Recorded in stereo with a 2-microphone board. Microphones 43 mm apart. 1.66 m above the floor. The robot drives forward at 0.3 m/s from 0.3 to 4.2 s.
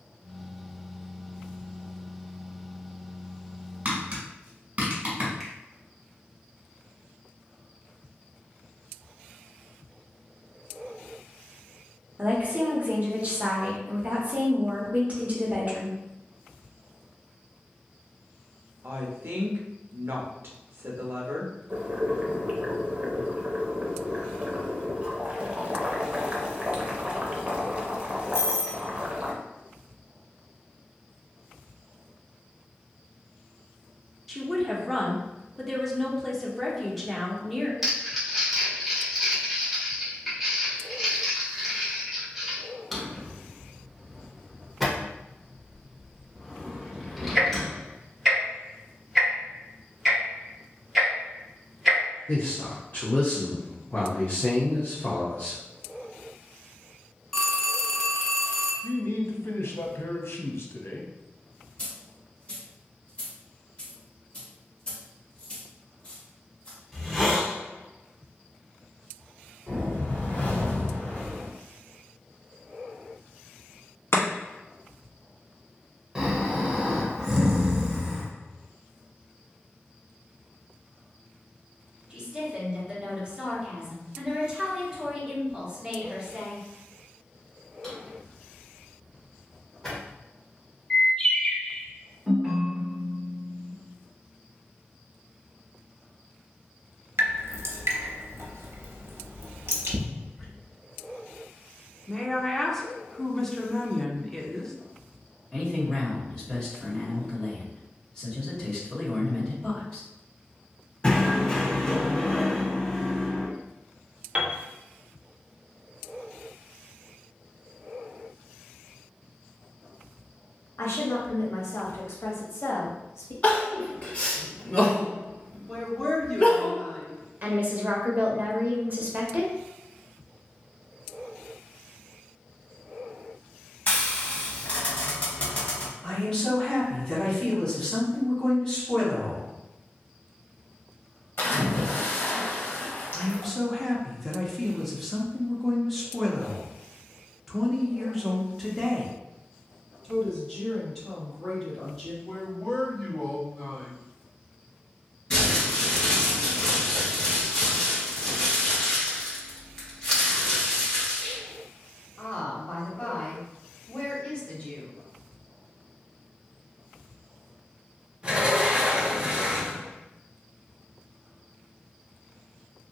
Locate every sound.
3.9 s tapping: 35° right (ahead or behind), 1.2 m; by 5.3 s 40° right (ahead or behind), 1.2 m
5.4 s a finger snap: centre (ahead or behind), 1.0 m
12.2 s a woman speaking: 40° right (ahead or behind), 0.8 m
18.8 s a woman speaking: 60° right (ahead or behind), 0.7 m
21.7 s boiling: 30° right (ahead or behind), 0.6 m
28.3 s a doorbell: 85° left, 0.6 m
34.3 s a woman speaking: centre (ahead or behind), 0.8 m
37.8 s crumpling: 10° right (ahead or behind), 1.1 m
42.9 s a drawer: centre (ahead or behind), 0.9 m
47.4 s ticking: centre (ahead or behind), 1.5 m
52.3 s a man speaking: 45° left (ahead or behind), 0.6 m
57.3 s a phone ringing: 10° left (ahead or behind), 0.6 m
58.8 s a man speaking: 65° left (ahead or behind), 0.6 m
61.8 s a dropped coin: 25° left (ahead or behind), 1.2 m
66.9 s a hiss: 5° left (ahead or behind), 0.8 m
69.7 s a whoosh: 40° left (ahead or behind), 2.0 m
74.1 s chopping: 70° left (ahead or behind), 1.0 m
76.2 s snoring: 15° right (ahead or behind), 0.8 m
82.1 s a woman speaking: 20° right (ahead or behind), 1.5 m
87.8 s a drawer: 10° left (ahead or behind), 1.6 m
90.9 s a bird: 15° left (ahead or behind), 0.6 m
92.3 s a ringtone: 10° right (ahead or behind), 1.0 m
97.2 s dripping: 80° right, 0.6 m
100.4 s a squeak: 5° left (ahead or behind), 1.3 m
102.1 s a woman speaking: 10° left (ahead or behind), 0.6 m
105.5 s a man speaking: 15° left (ahead or behind), 1.7 m
111.0 s knocking: 25° left (ahead or behind), 0.9 m
114.3 s a piano: 20° right (ahead or behind), 0.5 m
120.8 s a woman speaking: 85° left, 0.8 m
123.4 s crying: 35° left (ahead or behind), 1.5 m
125.7 s a man speaking: 10° left (ahead or behind), 1.3 m
127.4 s a woman speaking: 45° right (ahead or behind), 0.7 m
133.9 s frying: 35° left (ahead or behind), 1.1 m
136.0 s a man speaking: 20° left (ahead or behind), 1.4 m
141.4 s a splash: 50° left (ahead or behind), 0.8 m
143.1 s a man speaking: centre (ahead or behind), 0.5 m
150.0 s a woman speaking: 10° left (ahead or behind), 1.8 m
152.2 s a man speaking: 10° left (ahead or behind), 1.7 m
155.3 s crumpling: 20° left (ahead or behind), 1.5 m
162.2 s a woman speaking: 30° left (ahead or behind), 1.0 m
168.2 s a sliding door: 25° right (ahead or behind), 1.6 m